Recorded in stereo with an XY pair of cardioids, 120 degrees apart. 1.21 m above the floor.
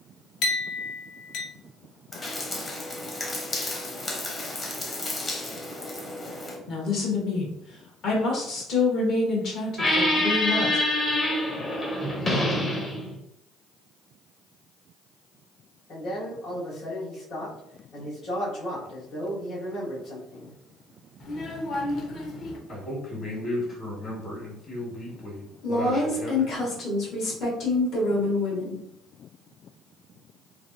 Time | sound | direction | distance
0.4 | a clink | 65° left | 0.7 m
2.1 | dripping | 25° left | 0.8 m
6.7 | a woman speaking | 65° left | 1.4 m
9.8 | a squeak | 25° left | 0.7 m
15.9 | a man speaking | 60° left | 1.7 m
21.2 | a child speaking | 50° left | 0.9 m
22.7 | a man speaking | 50° left | 1.8 m
25.6 | a woman speaking | 65° left | 1.7 m